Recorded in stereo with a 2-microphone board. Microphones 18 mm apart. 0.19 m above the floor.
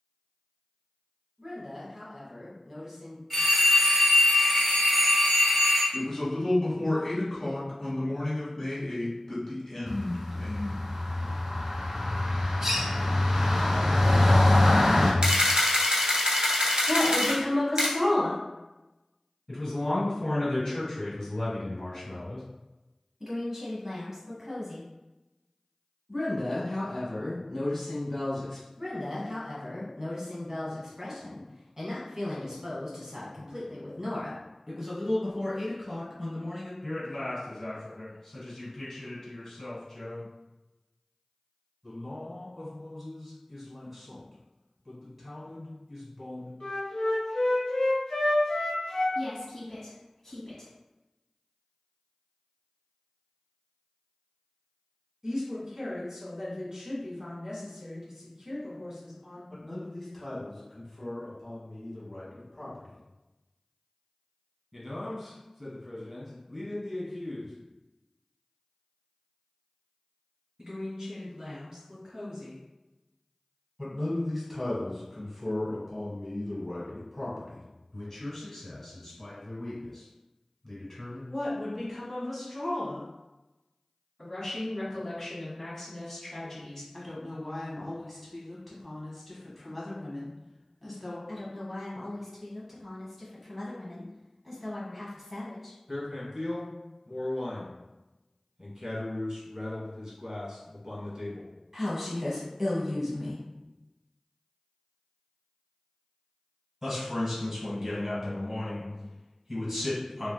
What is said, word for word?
It was a little before eight o'clock on the morning of May eighth that the end came. What would become of us all? It was long before another church rate was levied in Marshmallows. The green shaded lamps look cozy. Brenda, however, noticing Belle's ex- Brenda, however, noticing Belle's expression and not feeling disposed to side completely with Nora. It was a little before eight o'clock on the morning of. Here at last is Africa, such as you pictured it to yourself, Joe. The law of Moses is like salt, but the Talmud is bone. Yes, keep it. Keep it. These were carried so that it should be found necessary to secure the horses on. But none of these titles confer upon me the right of property. In arms, said the president, lead in the accused. The green shaded lamps look cozy. But none of these titles confer upon me the right of property. To ensure success in spite of their weakness, they determined. What would become of Estralla? A rushing recollection of Maxineff's tragedies. I don't know why I'm always to be looked upon as different from other women, as though. I don't know why I'm always to be looked upon as different from other women, as though I were half a savage. Père Pamphile, more wine. And Caderousse rattled his glass upon the table. How she has ill-used me. Thus, for instance, when getting up in the morning, he would sit on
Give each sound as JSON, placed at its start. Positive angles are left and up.
{"t": 1.4, "sound": "a woman speaking", "side_deg": -20, "distance_m": 1.3}
{"t": 3.3, "sound": "a phone ringing", "side_deg": 15, "distance_m": 1.2}
{"t": 5.9, "sound": "a man speaking", "side_deg": 35, "distance_m": 1.3}
{"t": 9.9, "sound": "a bird", "side_deg": -30, "distance_m": 0.7}
{"t": 15.2, "sound": "a camera shutter", "side_deg": -60, "distance_m": 1.2}
{"t": 16.9, "sound": "a woman speaking", "side_deg": -15, "distance_m": 1.0}
{"t": 19.5, "sound": "a man speaking", "side_deg": 45, "distance_m": 2.0}
{"t": 23.2, "sound": "a woman speaking", "side_deg": -20, "distance_m": 1.2}
{"t": 26.1, "sound": "a woman speaking", "side_deg": 25, "distance_m": 1.5}
{"t": 28.8, "sound": "a woman speaking", "side_deg": -35, "distance_m": 1.2}
{"t": 34.7, "sound": "a man speaking", "side_deg": -30, "distance_m": 1.1}
{"t": 36.8, "sound": "a man speaking", "side_deg": 35, "distance_m": 1.4}
{"t": 41.8, "sound": "a man speaking", "side_deg": -10, "distance_m": 1.2}
{"t": 46.6, "sound": "a flute", "side_deg": 60, "distance_m": 1.8}
{"t": 49.1, "sound": "a woman speaking", "side_deg": 25, "distance_m": 1.1}
{"t": 55.2, "sound": "a woman speaking", "side_deg": -30, "distance_m": 1.5}
{"t": 59.5, "sound": "a man speaking", "side_deg": 15, "distance_m": 1.1}
{"t": 64.7, "sound": "a man speaking", "side_deg": -10, "distance_m": 1.3}
{"t": 70.6, "sound": "a woman speaking", "side_deg": -35, "distance_m": 2.0}
{"t": 73.8, "sound": "a man speaking", "side_deg": -15, "distance_m": 1.2}
{"t": 77.9, "sound": "a man speaking", "side_deg": 20, "distance_m": 1.8}
{"t": 81.3, "sound": "a woman speaking", "side_deg": -10, "distance_m": 1.1}
{"t": 84.2, "sound": "a woman speaking", "side_deg": 15, "distance_m": 1.5}
{"t": 86.9, "sound": "a woman speaking", "side_deg": 0, "distance_m": 1.0}
{"t": 91.3, "sound": "a woman speaking", "side_deg": -15, "distance_m": 1.4}
{"t": 95.9, "sound": "a man speaking", "side_deg": -40, "distance_m": 1.4}
{"t": 101.7, "sound": "a woman speaking", "side_deg": -20, "distance_m": 1.3}
{"t": 106.8, "sound": "a man speaking", "side_deg": -25, "distance_m": 1.5}